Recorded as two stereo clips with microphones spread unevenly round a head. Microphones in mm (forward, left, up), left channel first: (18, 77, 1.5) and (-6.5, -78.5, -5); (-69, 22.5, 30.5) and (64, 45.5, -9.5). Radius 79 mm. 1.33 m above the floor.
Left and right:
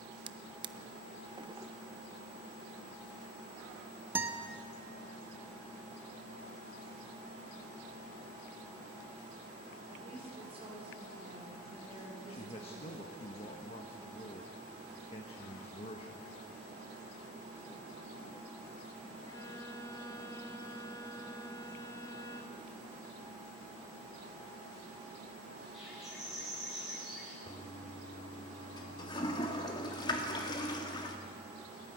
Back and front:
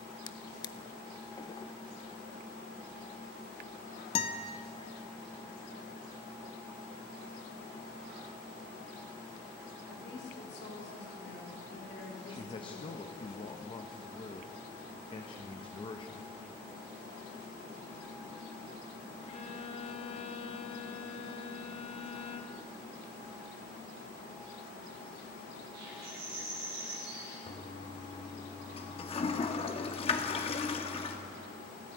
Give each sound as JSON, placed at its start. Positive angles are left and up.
{"t": 0.3, "sound": "a drawer", "azimuth_deg": -150, "distance_m": 0.6}
{"t": 4.2, "sound": "a guitar", "azimuth_deg": -175, "distance_m": 1.1}
{"t": 9.9, "sound": "a woman speaking", "azimuth_deg": -155, "distance_m": 4.5}
{"t": 12.3, "sound": "a man speaking", "azimuth_deg": 140, "distance_m": 1.4}
{"t": 19.3, "sound": "a violin", "azimuth_deg": 150, "distance_m": 1.5}
{"t": 25.7, "sound": "a bird", "azimuth_deg": -10, "distance_m": 9.0}
{"t": 27.5, "sound": "a toilet flushing", "azimuth_deg": 145, "distance_m": 2.0}